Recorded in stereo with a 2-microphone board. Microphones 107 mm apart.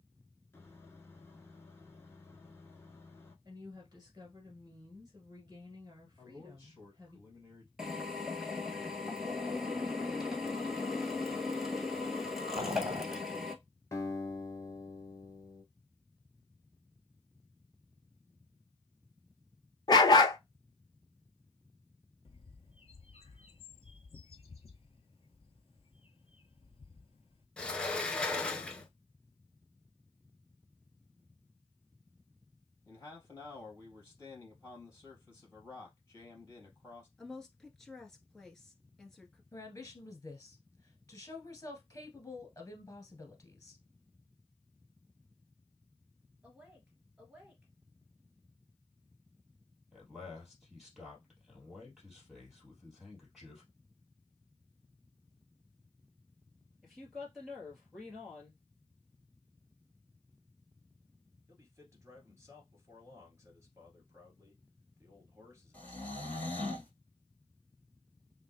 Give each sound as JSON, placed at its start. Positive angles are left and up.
{"t": 0.5, "sound": "a microwave", "side_deg": 25, "distance_m": 0.9}
{"t": 3.5, "sound": "a woman speaking", "side_deg": -35, "distance_m": 1.6}
{"t": 6.2, "sound": "a man speaking", "side_deg": 30, "distance_m": 2.5}
{"t": 7.8, "sound": "a drill", "side_deg": -5, "distance_m": 0.8}
{"t": 12.6, "sound": "boiling", "side_deg": -50, "distance_m": 0.6}
{"t": 13.9, "sound": "a guitar", "side_deg": 30, "distance_m": 1.2}
{"t": 19.9, "sound": "a dog barking", "side_deg": 45, "distance_m": 0.6}
{"t": 22.2, "sound": "a bird", "side_deg": 60, "distance_m": 0.6}
{"t": 27.6, "sound": "a sliding door", "side_deg": 10, "distance_m": 0.6}
{"t": 32.9, "sound": "a man speaking", "side_deg": 25, "distance_m": 3.0}
{"t": 37.2, "sound": "a woman speaking", "side_deg": 5, "distance_m": 1.3}
{"t": 39.5, "sound": "a woman speaking", "side_deg": 30, "distance_m": 1.4}
{"t": 46.4, "sound": "a woman speaking", "side_deg": -10, "distance_m": 2.0}
{"t": 49.9, "sound": "a man speaking", "side_deg": 0, "distance_m": 2.5}
{"t": 56.8, "sound": "a woman speaking", "side_deg": 0, "distance_m": 2.5}
{"t": 61.5, "sound": "a man speaking", "side_deg": -25, "distance_m": 1.7}
{"t": 65.7, "sound": "snoring", "side_deg": 15, "distance_m": 2.0}